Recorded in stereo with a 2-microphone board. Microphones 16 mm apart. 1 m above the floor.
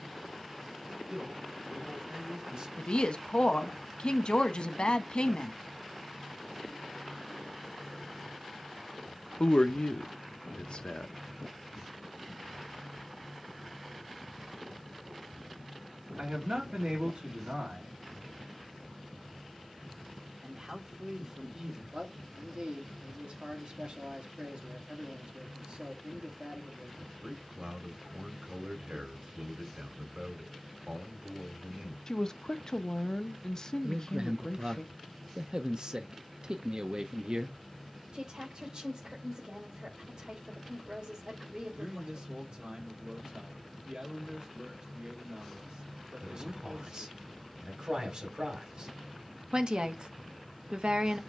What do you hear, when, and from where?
1.1 s a man speaking: 50° right (ahead or behind), 3 m
2.8 s a woman speaking: 70° left (ahead or behind), 0.9 m
9.4 s a man speaking: 70° left (ahead or behind), 0.5 m
16.2 s a man speaking: 75° right (ahead or behind), 2.5 m
20.4 s a man speaking: 35° right (ahead or behind), 1.9 m
21.9 s a man speaking: 75° right (ahead or behind), 2.5 m
27.0 s a man speaking: 55° right (ahead or behind), 2.5 m
32.1 s a woman speaking: 40° left (ahead or behind), 0.8 m
33.8 s a man speaking: 50° right (ahead or behind), 0.5 m
38.1 s a woman speaking: 60° right (ahead or behind), 3.5 m
41.8 s a man speaking: 70° right (ahead or behind), 2.5 m
46.2 s a man speaking: 55° right (ahead or behind), 3.5 m
49.5 s a woman speaking: 60° right (ahead or behind), 1.1 m